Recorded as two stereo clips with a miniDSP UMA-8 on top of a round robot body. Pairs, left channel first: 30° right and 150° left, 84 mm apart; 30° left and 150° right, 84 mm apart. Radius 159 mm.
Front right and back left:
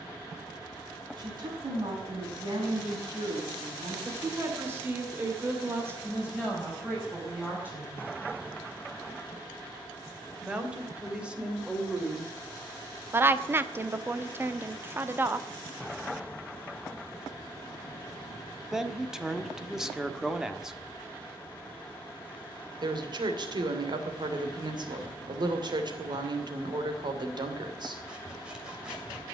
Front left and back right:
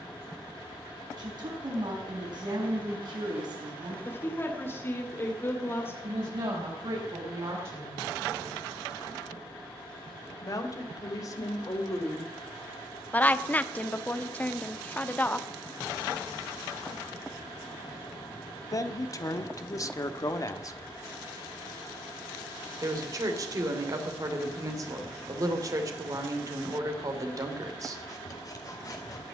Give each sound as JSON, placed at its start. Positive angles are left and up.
{"t": 1.2, "sound": "a woman speaking", "azimuth_deg": 180, "distance_m": 5.0}
{"t": 4.0, "sound": "a woman speaking", "azimuth_deg": 90, "distance_m": 2.5}
{"t": 6.0, "sound": "a woman speaking", "azimuth_deg": -140, "distance_m": 4.5}
{"t": 10.4, "sound": "a woman speaking", "azimuth_deg": 75, "distance_m": 2.5}
{"t": 13.1, "sound": "a woman speaking", "azimuth_deg": 95, "distance_m": 1.2}
{"t": 18.7, "sound": "a man speaking", "azimuth_deg": 65, "distance_m": 1.5}
{"t": 22.8, "sound": "a woman speaking", "azimuth_deg": 170, "distance_m": 2.5}
{"t": 28.1, "sound": "sawing", "azimuth_deg": 70, "distance_m": 3.0}